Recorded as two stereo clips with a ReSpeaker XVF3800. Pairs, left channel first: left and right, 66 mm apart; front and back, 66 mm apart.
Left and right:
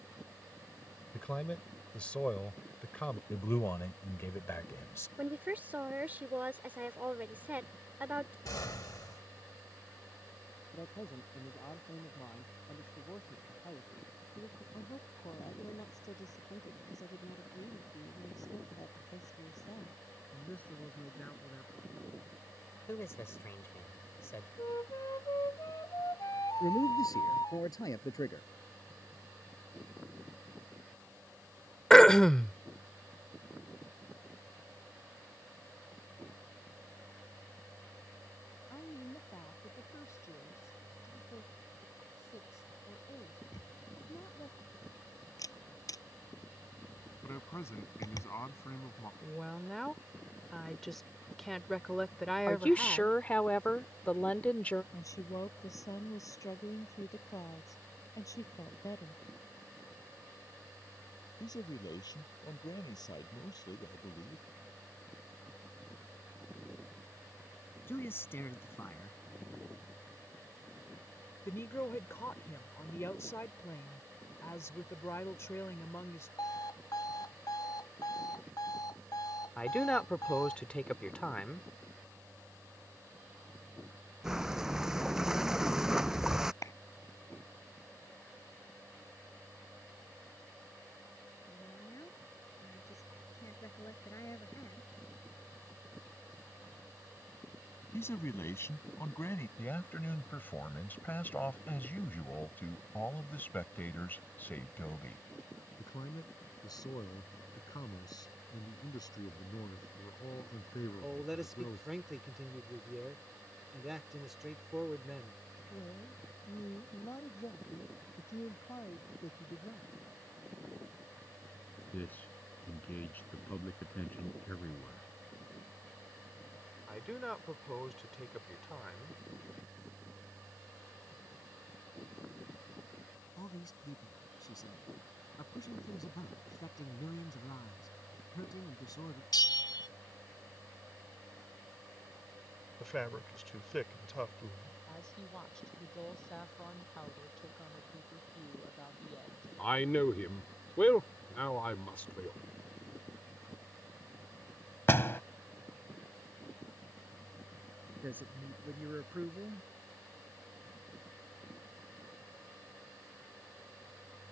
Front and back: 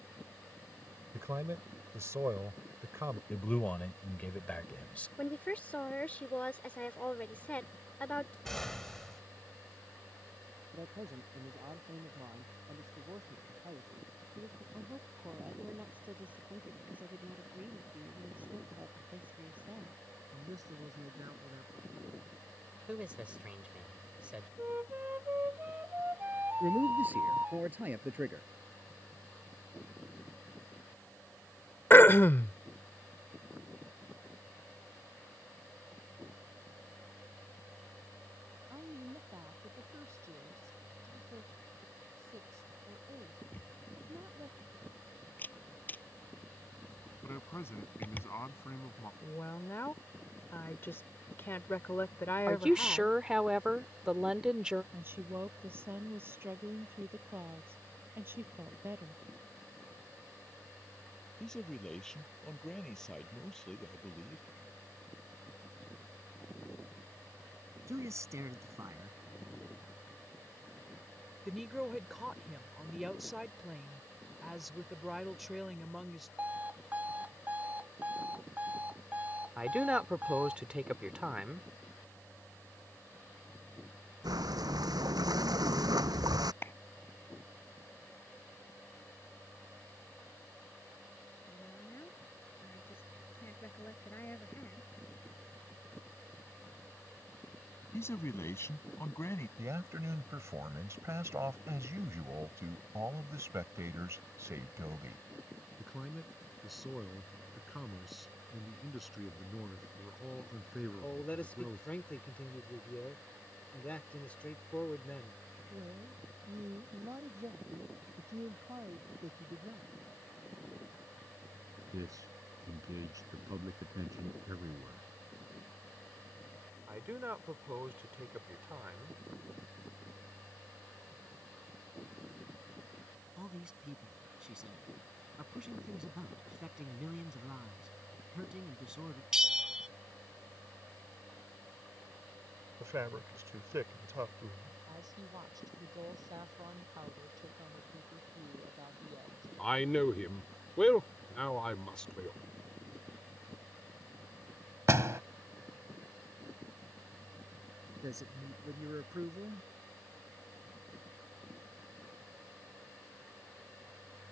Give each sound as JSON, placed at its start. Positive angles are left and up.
{"t": 1.1, "sound": "a man speaking", "azimuth_deg": 155}
{"t": 3.3, "sound": "a man speaking", "azimuth_deg": 60}
{"t": 5.2, "sound": "a woman speaking", "azimuth_deg": -50}
{"t": 8.4, "sound": "an explosion", "azimuth_deg": 80}
{"t": 10.7, "sound": "a man speaking", "azimuth_deg": 145}
{"t": 14.7, "sound": "a woman speaking", "azimuth_deg": 115}
{"t": 20.3, "sound": "a man speaking", "azimuth_deg": 155}
{"t": 22.9, "sound": "a man speaking", "azimuth_deg": 115}
{"t": 24.6, "sound": "a flute", "azimuth_deg": 120}
{"t": 26.6, "sound": "a man speaking", "azimuth_deg": 115}
{"t": 31.9, "sound": "throat clearing", "azimuth_deg": 15}
{"t": 38.7, "sound": "a woman speaking", "azimuth_deg": 135}
{"t": 43.5, "sound": "a camera shutter", "azimuth_deg": 60}
{"t": 47.2, "sound": "a man speaking", "azimuth_deg": 45}
{"t": 49.2, "sound": "a woman speaking", "azimuth_deg": 5}
{"t": 52.5, "sound": "a woman speaking", "azimuth_deg": 120}
{"t": 54.9, "sound": "a woman speaking", "azimuth_deg": 125}
{"t": 61.4, "sound": "a man speaking", "azimuth_deg": 80}
{"t": 67.9, "sound": "a man speaking", "azimuth_deg": 145}
{"t": 71.5, "sound": "a woman speaking", "azimuth_deg": 90}
{"t": 76.4, "sound": "an alarm clock", "azimuth_deg": 115}
{"t": 79.6, "sound": "a man speaking", "azimuth_deg": 135}
{"t": 84.2, "sound": "breathing", "azimuth_deg": -170}
{"t": 86.6, "sound": "a clap", "azimuth_deg": 55}
{"t": 91.5, "sound": "a woman speaking", "azimuth_deg": 55}
{"t": 97.9, "sound": "a man speaking", "azimuth_deg": 45}
{"t": 99.6, "sound": "a man speaking", "azimuth_deg": 145}
{"t": 105.8, "sound": "a man speaking", "azimuth_deg": 90}
{"t": 111.0, "sound": "a man speaking", "azimuth_deg": -15}
{"t": 115.7, "sound": "a man speaking", "azimuth_deg": 135}
{"t": 121.9, "sound": "a man speaking", "azimuth_deg": 150}
{"t": 126.9, "sound": "a man speaking", "azimuth_deg": -175}
{"t": 133.4, "sound": "a man speaking", "azimuth_deg": 100}
{"t": 139.3, "sound": "a bell", "azimuth_deg": 100}
{"t": 142.8, "sound": "a man speaking", "azimuth_deg": 175}
{"t": 144.9, "sound": "a woman speaking", "azimuth_deg": 170}
{"t": 149.6, "sound": "a man speaking", "azimuth_deg": 60}
{"t": 154.9, "sound": "a door slam", "azimuth_deg": 140}
{"t": 158.0, "sound": "a man speaking", "azimuth_deg": -150}